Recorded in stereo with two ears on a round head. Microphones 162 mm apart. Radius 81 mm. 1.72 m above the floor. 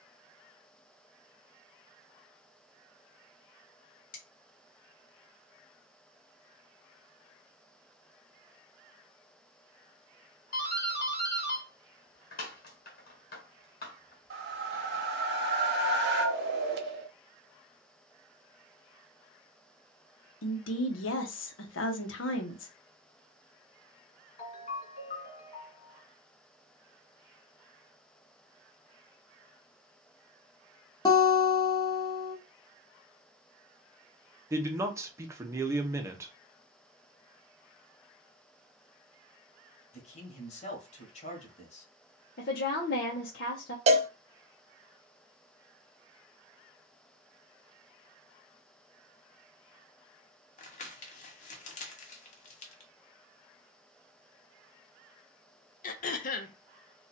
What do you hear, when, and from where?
4.1 s cutlery clinking: 45° left (ahead or behind), 1.2 m
10.5 s a doorbell: 55° left (ahead or behind), 1.4 m
14.3 s a whoosh: 60° right (ahead or behind), 0.9 m
20.4 s a woman speaking: 80° left, 0.8 m
24.4 s a ringtone: 35° left (ahead or behind), 1.8 m
31.1 s a guitar: 20° left (ahead or behind), 0.9 m
34.5 s a man speaking: 15° right (ahead or behind), 0.7 m
39.9 s a man speaking: 40° left (ahead or behind), 1.3 m
42.4 s a woman speaking: 55° left (ahead or behind), 0.8 m
43.9 s a cowbell: 35° right (ahead or behind), 0.6 m
50.6 s crumpling: 45° left (ahead or behind), 1.0 m
55.8 s throat clearing: 45° left (ahead or behind), 0.5 m